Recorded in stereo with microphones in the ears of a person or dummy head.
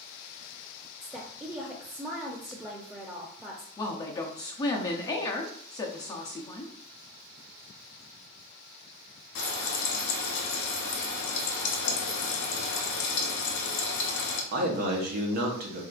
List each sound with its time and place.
1.0 s a woman speaking: 5° right (ahead or behind), 0.5 m
3.8 s a woman speaking: 25° left (ahead or behind), 0.7 m
9.3 s frying: 75° left (ahead or behind), 0.7 m
14.5 s a man speaking: 50° right (ahead or behind), 0.9 m